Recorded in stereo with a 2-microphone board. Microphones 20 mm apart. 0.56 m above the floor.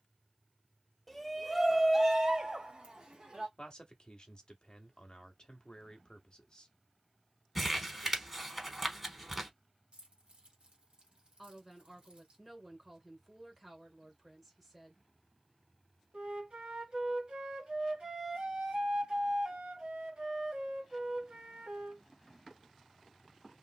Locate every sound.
1.1 s a shout: 5° left (ahead or behind), 1.0 m; by 3.5 s 55° right (ahead or behind), 1.1 m
3.6 s a man speaking: 45° left (ahead or behind), 0.8 m
7.5 s crumpling: 15° right (ahead or behind), 0.8 m
9.9 s keys jangling: 60° right (ahead or behind), 1.1 m
11.4 s a woman speaking: 5° right (ahead or behind), 1.8 m
16.1 s a flute: 60° right (ahead or behind), 1.7 m